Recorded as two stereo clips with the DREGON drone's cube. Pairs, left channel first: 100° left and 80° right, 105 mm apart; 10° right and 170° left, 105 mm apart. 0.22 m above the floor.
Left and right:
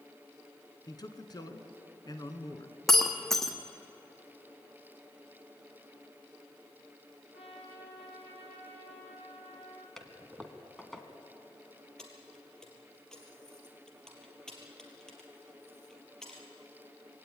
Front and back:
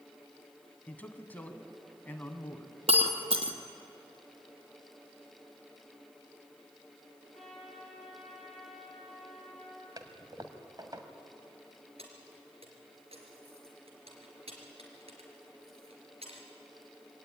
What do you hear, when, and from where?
0.9 s a man speaking: 60° left, 1.8 m
2.9 s breaking glass: 175° right, 1.6 m
7.3 s a trumpet: 80° left, 4.5 m
10.0 s a toilet flushing: 175° right, 1.6 m
12.0 s keys jangling: 175° right, 3.5 m